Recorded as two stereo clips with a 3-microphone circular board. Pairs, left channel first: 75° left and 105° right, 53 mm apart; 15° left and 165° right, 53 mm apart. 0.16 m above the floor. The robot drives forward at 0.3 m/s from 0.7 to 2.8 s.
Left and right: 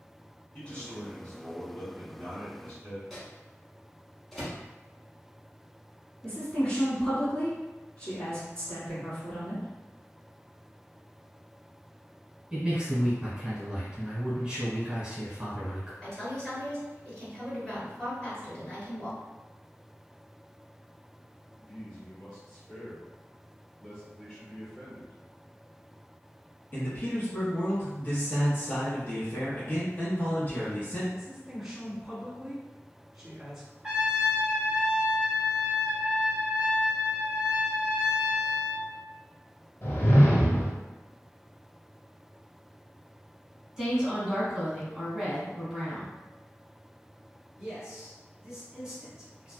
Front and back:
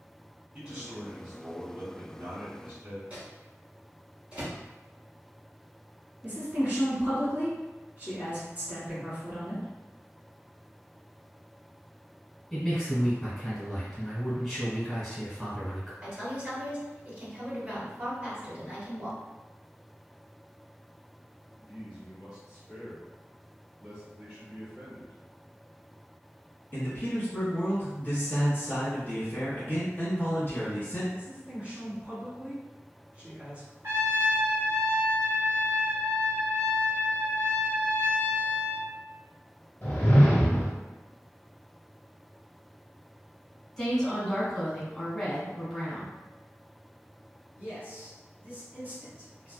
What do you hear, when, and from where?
0.5 s a man speaking: 110° left, 1.4 m; by 3.0 s 140° left, 1.7 m
3.1 s a microwave: 160° left, 1.0 m
6.2 s a woman speaking: 135° left, 1.7 m
12.5 s a man speaking: 75° right, 1.3 m
16.0 s a woman speaking: 130° left, 1.9 m
21.6 s a man speaking: 145° left, 1.3 m
26.7 s a man speaking: 50° left, 1.7 m
31.1 s a woman speaking: 165° left, 1.2 m
33.8 s a trumpet: straight behind, 0.9 m
39.8 s a whoosh: 65° left, 0.8 m
43.8 s a woman speaking: 55° right, 1.2 m
47.6 s a man speaking: 155° right, 1.8 m